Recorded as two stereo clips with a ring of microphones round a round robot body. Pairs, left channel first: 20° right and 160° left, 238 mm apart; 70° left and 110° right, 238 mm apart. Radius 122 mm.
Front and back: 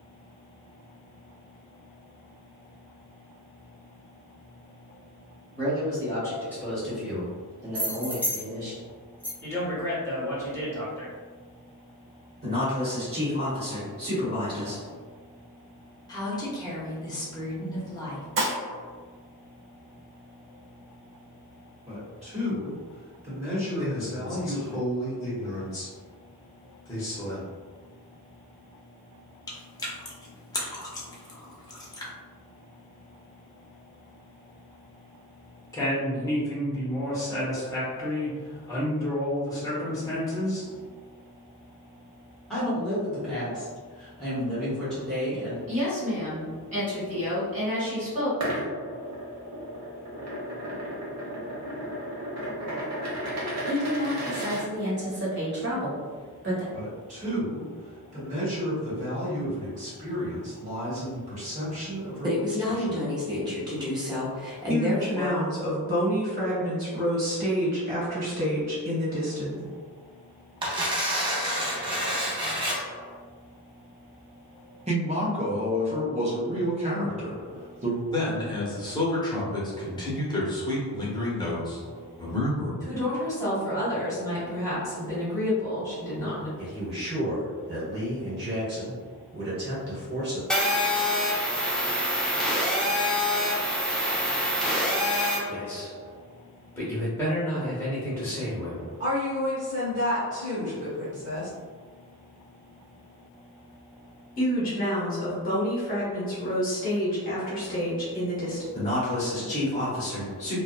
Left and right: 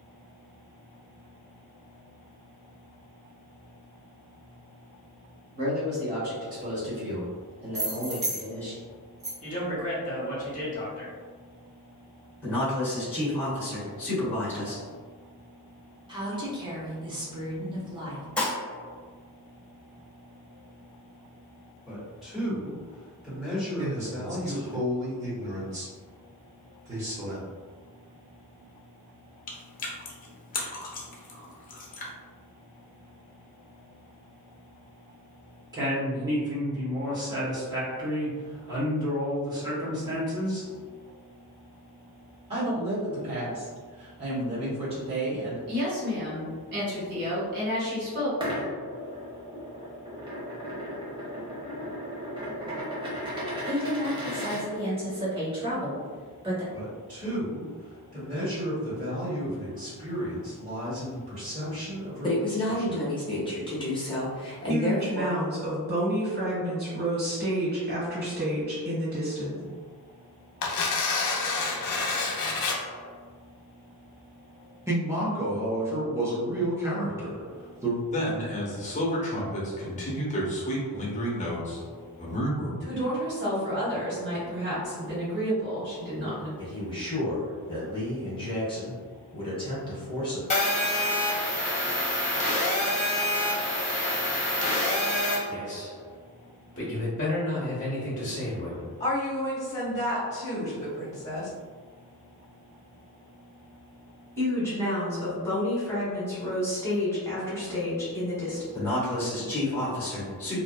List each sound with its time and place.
5.6 s a man speaking: 90° right, 2.0 m; by 8.8 s 135° left, 1.6 m
7.8 s keys jangling: 130° right, 0.8 m
9.4 s a man speaking: 50° left, 1.1 m
12.4 s a man speaking: 145° left, 1.7 m
16.1 s a woman speaking: 70° right, 0.9 m
18.4 s dishes clattering: 150° left, 0.7 m
21.9 s a man speaking: 160° left, 1.4 m
23.8 s a man speaking: 85° right, 0.9 m
29.5 s chewing: 40° left, 0.6 m
35.7 s a woman speaking: 70° right, 1.0 m
42.5 s a woman speaking: 105° right, 1.3 m
45.7 s a woman speaking: 150° right, 2.0 m
48.4 s a dropped coin: 175° left, 0.7 m
53.7 s a woman speaking: 175° right, 1.3 m
56.7 s a man speaking: 155° right, 1.8 m
62.2 s a woman speaking: 105° left, 0.9 m
64.7 s a woman speaking: 155° right, 1.9 m
70.6 s tearing paper: 85° left, 0.5 m
74.9 s a man speaking: straight behind, 0.9 m
78.1 s a man speaking: 35° left, 0.9 m
82.8 s a woman speaking: 95° right, 1.9 m
86.6 s a man speaking: 130° left, 1.5 m
90.5 s a phone buzzing: 60° left, 0.8 m
95.5 s a man speaking: 50° left, 0.9 m
99.0 s a woman speaking: 115° left, 1.0 m
104.4 s a woman speaking: 5° right, 1.3 m
108.8 s a man speaking: straight ahead, 1.1 m